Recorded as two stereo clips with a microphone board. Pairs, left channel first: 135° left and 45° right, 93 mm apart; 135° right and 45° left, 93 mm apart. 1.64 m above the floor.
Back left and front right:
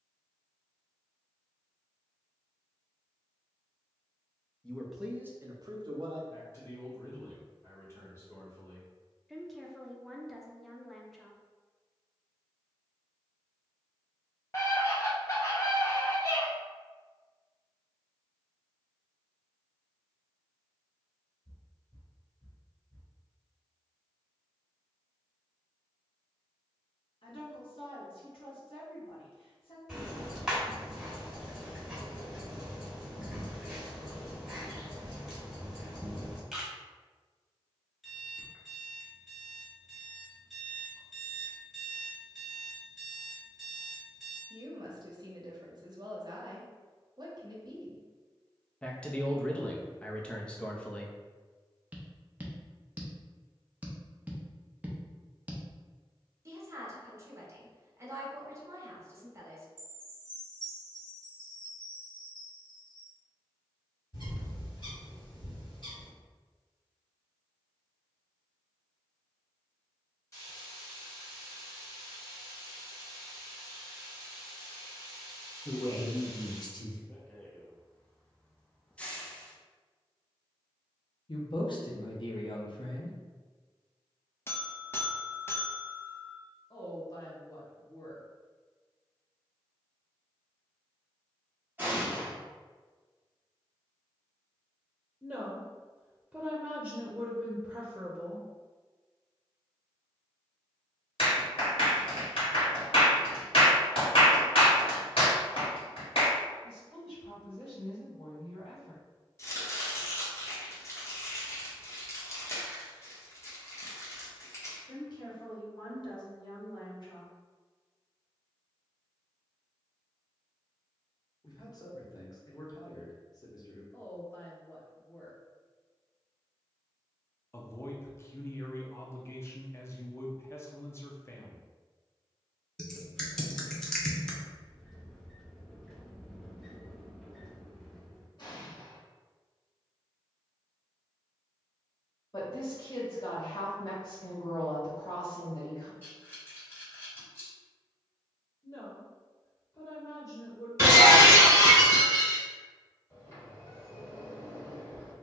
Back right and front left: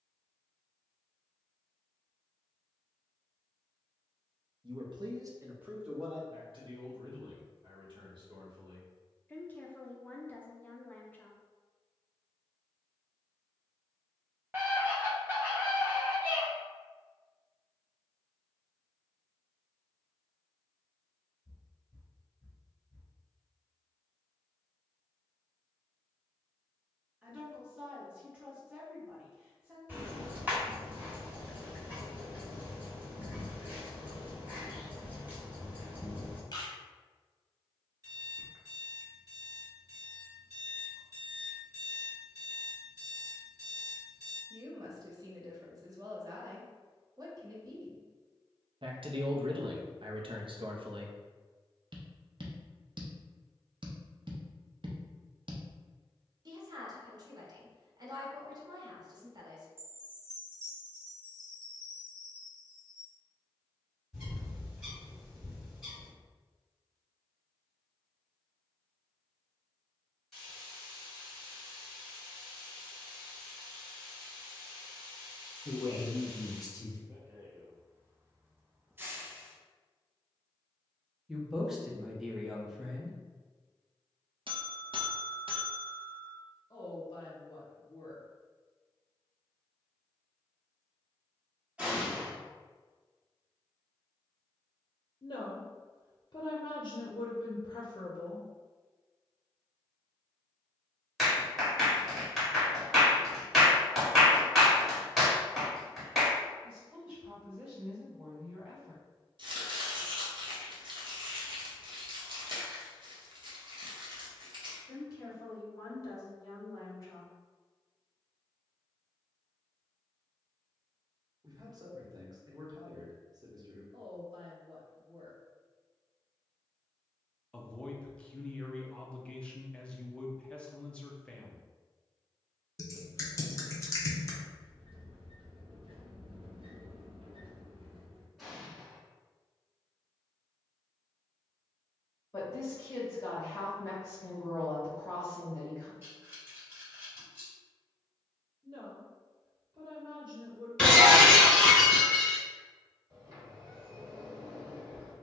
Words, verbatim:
You were pleased and approved of what? Back to the old riddling, I returned scornfully. Trim carefully one dozen young lamb chop. And Uncle Silas, he trusts everybody. Send me You must have seen a difference as well as I. What can it be? Back to the old riddling, I returned scornfully. She has had a country wedding, and I have brought rid of my house to some fellows. Wedding used to. Okay, go. You boasted, my dear young friend. Oh, by what word? No, but I imagine it would have been preferable. This foolish proposition isn't worthy your effort. Trim carefully one dozen young lamb chop. We've had supper, thanks, and we're tired, said Mister Oh, by what word? Avoid pecuniary obligation as you would pestilence or famine. But this kid's got a half Mexican girl at the crossing that he. No, but I imagine it would.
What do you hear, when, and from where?
4.6 s a man speaking: 60° left, 0.7 m; by 6.2 s 45° right, 0.8 m
6.3 s a man speaking: 75° left, 0.9 m
9.3 s a woman speaking: 135° right, 0.5 m
14.5 s a scream: 100° left, 0.5 m
21.4 s footsteps: 120° left, 1.9 m; by 23.1 s 80° right, 1.6 m
27.2 s a woman speaking: 125° left, 1.3 m
29.9 s ticking: 30° left, 1.4 m
36.5 s a camera shutter: 130° right, 0.8 m
38.0 s an alarm clock: 40° left, 1.2 m
44.5 s a woman speaking: straight ahead, 0.9 m
48.8 s a man speaking: 60° left, 0.6 m
51.9 s tapping: 30° left, 0.6 m
56.5 s a woman speaking: 10° left, 0.9 m
59.8 s a chime: 135° left, 1.8 m
64.1 s a bird: 130° left, 2.0 m
70.3 s frying: 145° left, 1.7 m
75.7 s a man speaking: 175° left, 0.8 m
77.1 s a rattle: 75° left, 0.6 m
81.3 s a man speaking: 130° left, 0.7 m
84.5 s a buzzer: 70° left, 0.6 m
86.7 s a woman speaking: 175° right, 1.4 m
91.8 s an explosion: 15° right, 1.0 m
95.2 s a woman speaking: 120° right, 0.6 m
101.2 s a clap: 135° left, 1.6 m
106.6 s a woman speaking: 125° left, 1.8 m
109.4 s chopping: 75° left, 0.9 m
114.9 s a woman speaking: 175° left, 1.2 m
121.4 s a man speaking: 90° left, 0.9 m
123.9 s a woman speaking: 70° left, 1.1 m
127.5 s a man speaking: 160° left, 0.5 m
132.8 s typing on a keyboard: 145° right, 0.6 m
134.4 s a sliding door: 45° left, 0.7 m
138.4 s an explosion: 135° left, 1.0 m
142.3 s a woman speaking: 170° left, 1.5 m
146.0 s breathing: 90° left, 1.4 m
148.6 s a woman speaking: 85° left, 1.0 m
150.8 s breaking glass: 55° right, 1.5 m
153.1 s a sliding door: 90° left, 1.6 m